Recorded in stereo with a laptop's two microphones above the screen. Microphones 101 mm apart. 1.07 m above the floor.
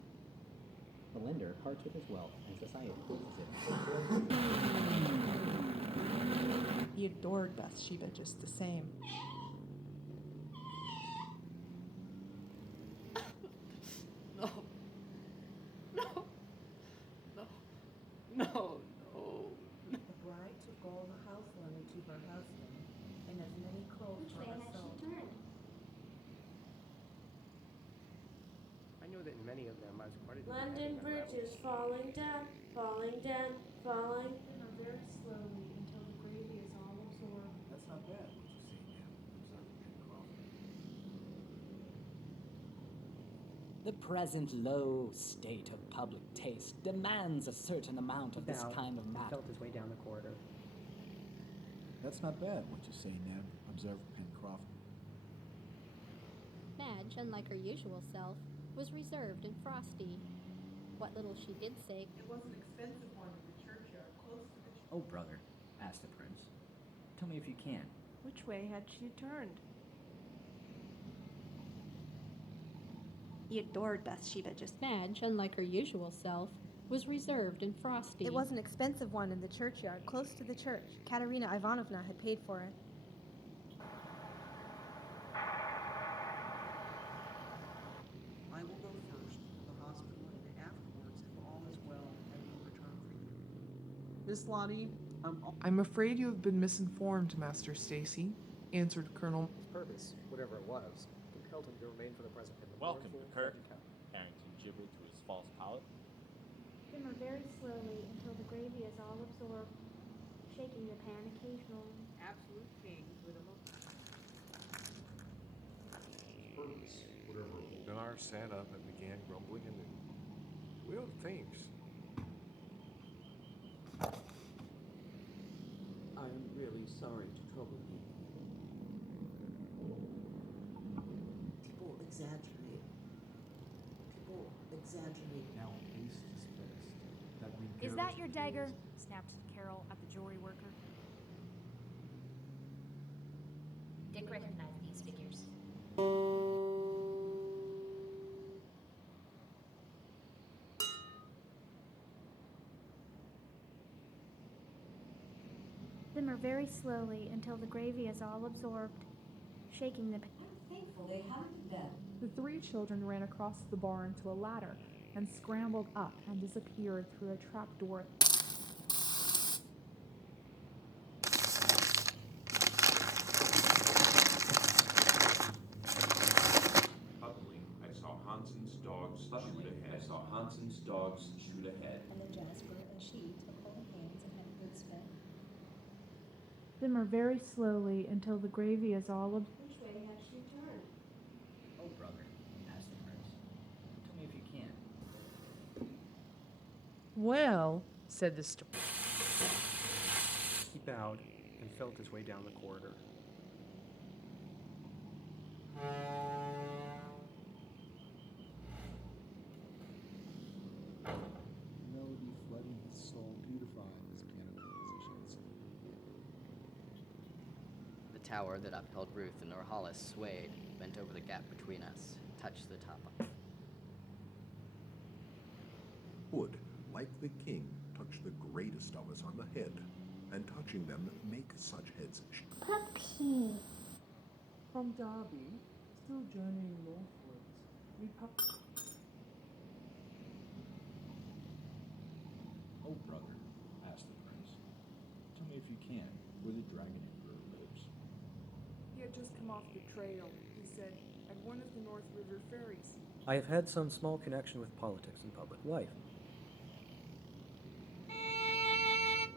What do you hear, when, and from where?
1.1 s a man speaking: 75° right (ahead or behind), 1.1 m
2.9 s laughter: 50° right (ahead or behind), 4.5 m
4.3 s a drill: 75° right (ahead or behind), 1.1 m
7.0 s a woman speaking: 55° left (ahead or behind), 0.9 m
9.0 s a squeak: 15° left (ahead or behind), 5 m
13.2 s crying: 10° left (ahead or behind), 1.2 m
20.1 s a woman speaking: 30° left (ahead or behind), 4.5 m
24.2 s a woman speaking: 5° left (ahead or behind), 9.5 m
29.0 s a man speaking: 20° left (ahead or behind), 0.8 m
30.5 s singing: 60° right (ahead or behind), 2.5 m
34.5 s a woman speaking: 45° left (ahead or behind), 8.5 m
37.7 s a man speaking: 20° right (ahead or behind), 3.5 m
43.9 s a man speaking: 65° left (ahead or behind), 0.8 m
48.4 s a man speaking: 25° left (ahead or behind), 0.9 m
52.0 s a man speaking: 60° right (ahead or behind), 0.9 m
56.8 s a woman speaking: 55° right (ahead or behind), 0.6 m
62.2 s a woman speaking: 15° left (ahead or behind), 9 m
64.9 s a man speaking: 25° left (ahead or behind), 0.8 m
68.2 s a woman speaking: 15° right (ahead or behind), 0.9 m
73.5 s a woman speaking: 10° left (ahead or behind), 0.9 m
74.8 s a woman speaking: 75° left (ahead or behind), 0.8 m
78.2 s a woman speaking: 40° left (ahead or behind), 0.7 m
83.8 s an explosion: 40° left (ahead or behind), 1.1 m
88.5 s a woman speaking: 5° right (ahead or behind), 7.5 m
94.3 s a woman speaking: 35° right (ahead or behind), 0.9 m
95.6 s a woman speaking: 10° right (ahead or behind), 0.6 m
99.6 s a man speaking: 40° left (ahead or behind), 1.5 m
102.8 s a man speaking: 55° right (ahead or behind), 0.7 m
106.9 s a woman speaking: 10° left (ahead or behind), 1.5 m
112.2 s a man speaking: 10° left (ahead or behind), 3 m
113.7 s crumpling: 35° right (ahead or behind), 4.5 m
116.4 s a man speaking: 60° left (ahead or behind), 4.5 m
117.9 s a man speaking: 20° right (ahead or behind), 1.2 m
122.2 s a thud: 5° right (ahead or behind), 2.0 m
126.2 s a woman speaking: 50° left (ahead or behind), 1.3 m
128.3 s breathing: 70° right (ahead or behind), 1.2 m
131.6 s a woman speaking: 30° right (ahead or behind), 2.5 m
135.5 s a man speaking: 5° right (ahead or behind), 6.5 m
137.8 s a woman speaking: 20° left (ahead or behind), 0.6 m
144.1 s a woman speaking: 5° right (ahead or behind), 8 m
146.0 s a guitar: 80° right, 1.4 m
150.8 s dishes clattering: 35° left (ahead or behind), 3 m
156.2 s a woman speaking: 20° right (ahead or behind), 0.7 m
160.4 s a woman speaking: 80° right, 8.5 m
162.2 s a woman speaking: 20° right (ahead or behind), 0.7 m
168.2 s a hiss: 45° left (ahead or behind), 0.9 m
171.2 s crumpling: 30° right (ahead or behind), 0.6 m
177.2 s a man speaking: 10° left (ahead or behind), 4 m
179.3 s a man speaking: 70° right (ahead or behind), 9 m
182.1 s a woman speaking: 70° left (ahead or behind), 3 m
186.8 s a woman speaking: 15° right (ahead or behind), 0.8 m
189.6 s a woman speaking: 85° right, 5.5 m
191.8 s a man speaking: 15° right (ahead or behind), 2.5 m
195.0 s a drawer: 40° right (ahead or behind), 2 m
197.2 s a woman speaking: 5° right (ahead or behind), 0.6 m
198.7 s frying: 15° right (ahead or behind), 1.5 m
200.7 s a man speaking: 20° left (ahead or behind), 0.8 m
205.7 s a door slam: 15° right (ahead or behind), 3.5 m
211.8 s a man speaking: 65° left (ahead or behind), 1.7 m
214.6 s a cat meowing: 45° left (ahead or behind), 4 m
218.1 s a man speaking: 5° left (ahead or behind), 1.1 m
223.2 s a snare drum: 20° left (ahead or behind), 0.6 m
226.3 s a man speaking: 25° left (ahead or behind), 0.8 m
232.5 s a child speaking: 50° right (ahead or behind), 0.5 m
234.7 s a woman speaking: 30° right (ahead or behind), 1.3 m
238.4 s breaking glass: 50° left (ahead or behind), 3.5 m
242.8 s a man speaking: 65° left (ahead or behind), 1.1 m
248.9 s a woman speaking: 20° left (ahead or behind), 1.3 m
253.3 s a man speaking: 20° right (ahead or behind), 0.6 m
258.1 s a violin: 80° left, 1.2 m